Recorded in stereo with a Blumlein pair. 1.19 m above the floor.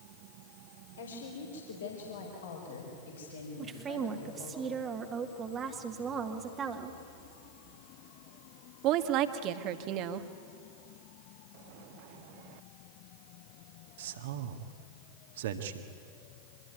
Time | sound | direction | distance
1.0 | a woman speaking | 65° left | 4.5 m
3.6 | a woman speaking | 25° right | 1.8 m
8.8 | a woman speaking | 40° right | 1.6 m
14.0 | a man speaking | 55° right | 1.8 m